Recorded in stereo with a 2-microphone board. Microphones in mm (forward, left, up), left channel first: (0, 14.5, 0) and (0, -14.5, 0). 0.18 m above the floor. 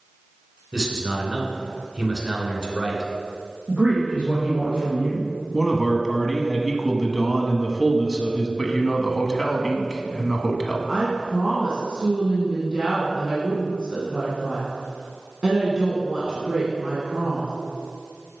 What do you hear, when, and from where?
0.7 s a man speaking: 30° right (ahead or behind), 2 m
3.7 s a man speaking: 65° right (ahead or behind), 2.5 m
5.5 s a man speaking: 10° left (ahead or behind), 1.1 m
8.6 s a man speaking: 15° left (ahead or behind), 1.0 m
10.9 s a woman speaking: 30° right (ahead or behind), 1.6 m